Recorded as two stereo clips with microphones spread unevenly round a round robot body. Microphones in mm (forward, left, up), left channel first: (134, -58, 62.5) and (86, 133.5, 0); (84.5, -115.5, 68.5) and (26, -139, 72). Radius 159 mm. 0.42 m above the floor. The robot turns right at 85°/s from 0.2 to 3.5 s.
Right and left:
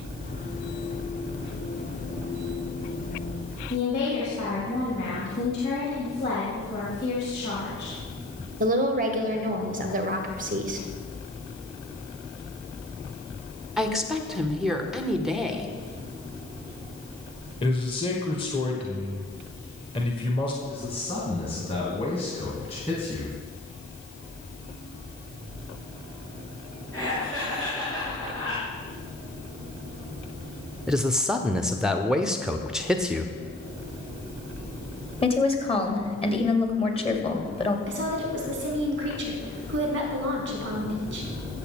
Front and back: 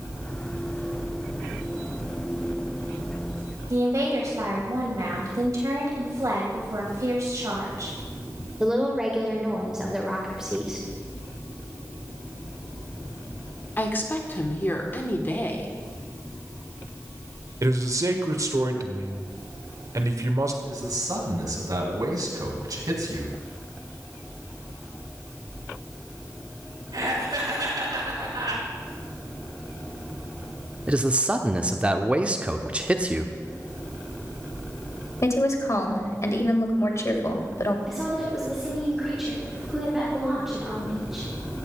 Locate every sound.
3.7 s a woman speaking: 135° right, 2.5 m
8.6 s a woman speaking: 120° left, 1.5 m
13.8 s a woman speaking: 45° left, 1.6 m
17.6 s a man speaking: 155° right, 1.6 m
20.6 s a man speaking: 150° right, 3 m
26.9 s laughter: 160° right, 5 m
30.9 s a man speaking: 150° left, 0.8 m
35.2 s a woman speaking: 5° right, 2.5 m
37.9 s a woman speaking: 115° left, 4 m